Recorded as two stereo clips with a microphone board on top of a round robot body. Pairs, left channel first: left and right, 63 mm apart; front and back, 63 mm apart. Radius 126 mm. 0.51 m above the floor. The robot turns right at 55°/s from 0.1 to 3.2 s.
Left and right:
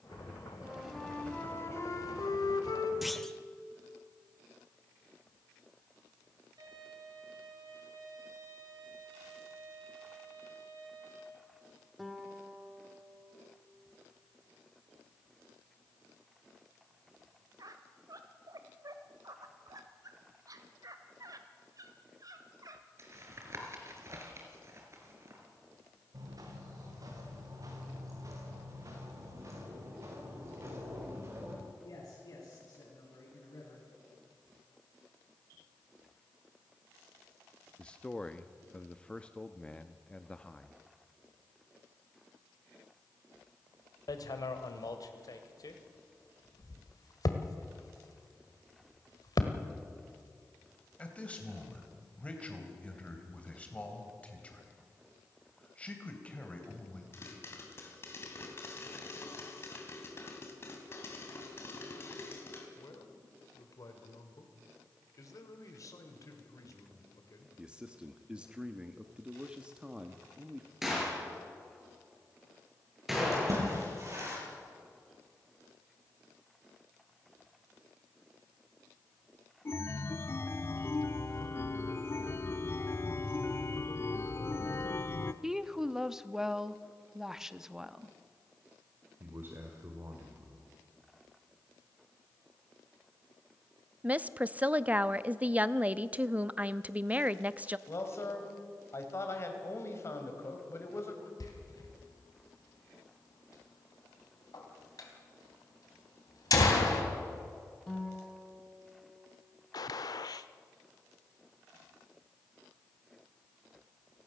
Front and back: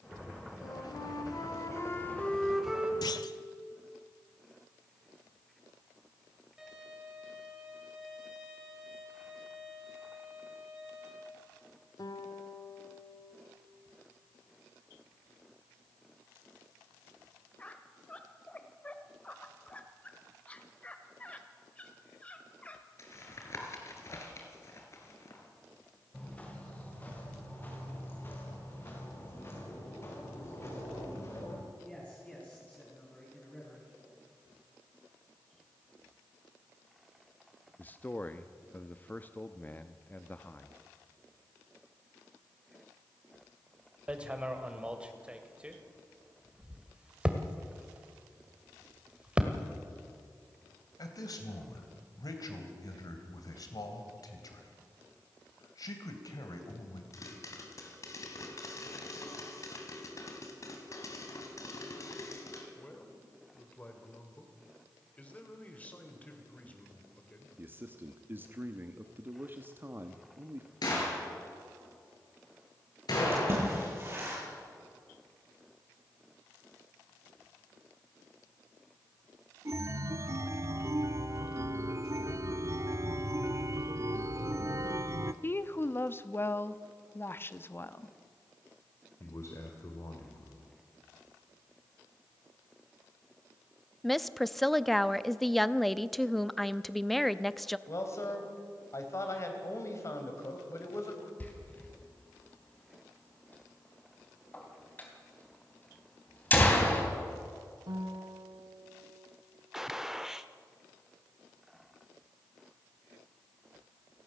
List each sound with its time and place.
0.6 s a flute: 20° right, 1.9 m; by 2.9 s 110° left, 1.9 m
3.0 s a clunk: 5° right, 0.7 m; by 3.4 s 5° left, 0.7 m
6.6 s a violin: 100° right, 5.5 m
12.0 s a guitar: straight ahead, 1.8 m
17.6 s a squeak: 70° right, 1.6 m
23.0 s tapping: 45° right, 3 m
26.1 s footsteps: 70° right, 5.5 m; by 31.6 s 45° right, 8 m
31.8 s a man speaking: 70° left, 8.5 m
37.8 s a man speaking: 30° left, 0.9 m
44.1 s hammering: 110° left, 1.7 m
51.0 s a man speaking: 20° left, 3 m
57.1 s a pop: 40° left, 3 m
62.8 s a man speaking: 65° left, 3 m
67.6 s a man speaking: 155° right, 1.3 m
70.8 s a gunshot: 5° right, 7 m
73.3 s a splash: 125° right, 8.5 m
79.7 s a chime: 140° left, 0.7 m
85.4 s a woman speaking: 15° right, 1.0 m
89.2 s a man speaking: 40° right, 2 m
94.0 s a woman speaking: 85° right, 0.8 m
97.9 s a man speaking: 45° left, 3 m
101.4 s a door slam: 65° left, 3.5 m
107.9 s a guitar: 165° left, 2 m
109.7 s a gunshot: 100° left, 0.8 m